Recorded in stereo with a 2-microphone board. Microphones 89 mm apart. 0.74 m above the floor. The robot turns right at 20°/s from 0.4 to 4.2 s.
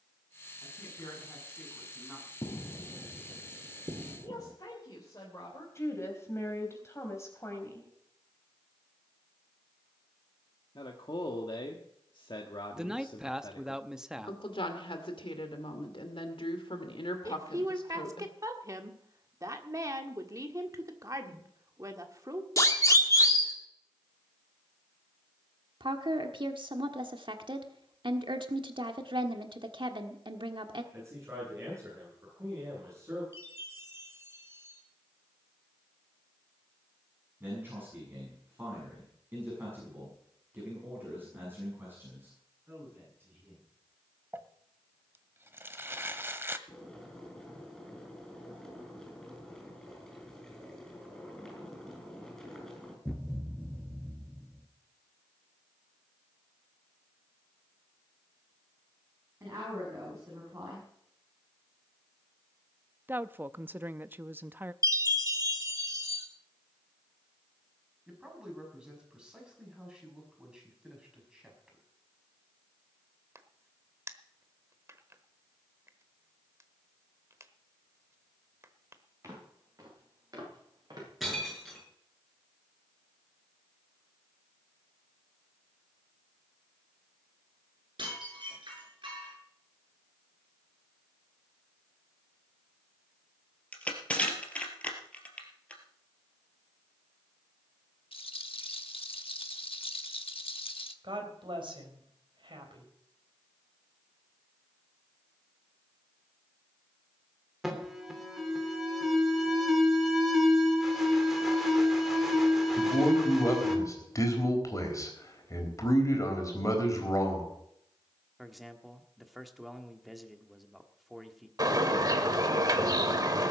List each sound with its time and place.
0.6 s a woman speaking: 145° left, 6 m; by 2.3 s straight behind, 6 m
2.4 s footsteps: 50° left (ahead or behind), 1.4 m; by 4.6 s 35° right (ahead or behind), 2 m
4.2 s a woman speaking: 45° left (ahead or behind), 3.5 m
5.8 s a woman speaking: 30° left (ahead or behind), 3.5 m
10.8 s a man speaking: 60° left (ahead or behind), 1.4 m
12.7 s a man speaking: 10° right (ahead or behind), 0.7 m
14.2 s a woman speaking: 70° left (ahead or behind), 2.5 m
17.2 s a woman speaking: 40° right (ahead or behind), 1.6 m
22.6 s a siren: 35° left (ahead or behind), 2 m
25.8 s a woman speaking: 65° right (ahead or behind), 1.4 m
30.9 s a man speaking: 35° right (ahead or behind), 8.5 m
33.3 s a chime: 30° right (ahead or behind), 2.5 m
37.4 s a man speaking: 25° right (ahead or behind), 6.5 m
42.7 s a man speaking: 25° right (ahead or behind), 8 m
44.3 s crumpling: 25° right (ahead or behind), 0.9 m
46.7 s boiling: 5° left (ahead or behind), 6 m
53.0 s a thud: 5° left (ahead or behind), 2.5 m
59.4 s a woman speaking: 35° right (ahead or behind), 6.5 m
63.1 s a woman speaking: 20° right (ahead or behind), 0.5 m
64.8 s a chime: 40° right (ahead or behind), 1.7 m
68.1 s a man speaking: 10° right (ahead or behind), 5.5 m
73.3 s a crack: 30° right (ahead or behind), 1.1 m
79.2 s footsteps: 35° right (ahead or behind), 7 m; by 81.1 s 50° right (ahead or behind), 8.5 m
81.2 s breaking glass: 5° right (ahead or behind), 5 m
88.0 s dishes clattering: 60° right (ahead or behind), 8.5 m
93.7 s crushing: 15° left (ahead or behind), 2.5 m
98.1 s a rattle: 80° left, 1.0 m
101.0 s a woman speaking: 65° right (ahead or behind), 4 m
107.6 s an alarm: 5° right (ahead or behind), 2.5 m
112.8 s a man speaking: 35° left (ahead or behind), 4 m
118.4 s a man speaking: centre (ahead or behind), 1.5 m
121.6 s a bird: 45° right (ahead or behind), 1.3 m